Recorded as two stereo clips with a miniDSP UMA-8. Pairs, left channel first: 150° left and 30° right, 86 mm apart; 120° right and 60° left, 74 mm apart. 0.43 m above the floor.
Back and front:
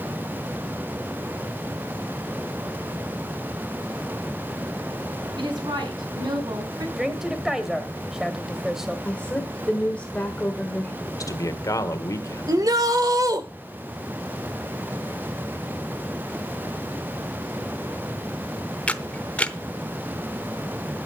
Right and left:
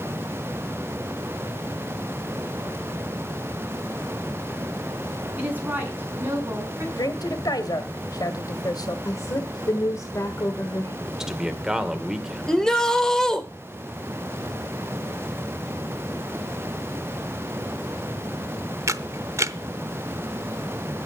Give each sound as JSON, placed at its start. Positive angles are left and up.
{"t": 5.4, "sound": "a woman speaking", "azimuth_deg": -10, "distance_m": 4.5}
{"t": 7.0, "sound": "a woman speaking", "azimuth_deg": -115, "distance_m": 1.6}
{"t": 9.1, "sound": "a woman speaking", "azimuth_deg": -140, "distance_m": 1.3}
{"t": 11.0, "sound": "a man speaking", "azimuth_deg": 140, "distance_m": 1.7}
{"t": 12.5, "sound": "a shout", "azimuth_deg": -40, "distance_m": 1.9}
{"t": 18.9, "sound": "a camera shutter", "azimuth_deg": 80, "distance_m": 0.8}